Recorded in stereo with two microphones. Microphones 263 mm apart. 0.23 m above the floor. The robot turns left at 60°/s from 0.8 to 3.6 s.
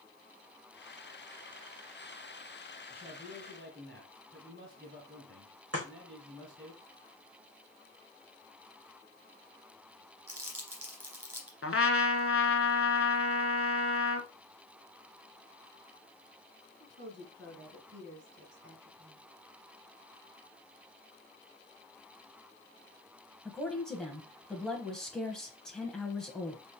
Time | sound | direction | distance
2.9 | a man speaking | 30° right | 1.7 m
5.7 | chopping | 65° right (ahead or behind) | 4 m
10.3 | crumpling | 60° right (ahead or behind) | 2.0 m
11.6 | a trumpet | 55° left (ahead or behind) | 0.8 m
16.8 | a woman speaking | 45° right (ahead or behind) | 2 m
23.4 | a woman speaking | 5° left (ahead or behind) | 1.2 m